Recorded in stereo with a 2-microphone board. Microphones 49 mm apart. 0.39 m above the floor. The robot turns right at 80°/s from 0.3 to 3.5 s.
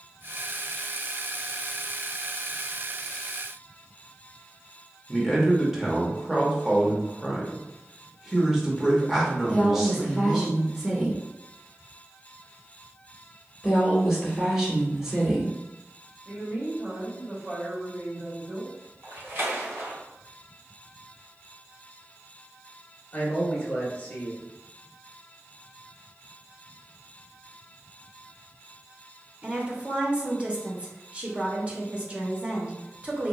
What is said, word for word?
When he entered the town, crowds followed him, crying, "Here is the brave Agenor." Bel was the fashion in the city. Bel was the fashion in the city. In the meantime, the fire remained unbuilt. I am always glad to see you. And after flying some distance, she brought him to his journey's end, took leave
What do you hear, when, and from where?
5.1 s a man speaking: 10° right (ahead or behind), 0.8 m
9.5 s a woman speaking: 10° right (ahead or behind), 0.8 m
13.6 s a woman speaking: 10° right (ahead or behind), 1.6 m
16.2 s a woman speaking: 45° right (ahead or behind), 1.4 m
19.0 s a splash: 50° right (ahead or behind), 0.9 m
23.1 s a man speaking: 10° left (ahead or behind), 1.4 m
29.4 s a woman speaking: 25° right (ahead or behind), 0.8 m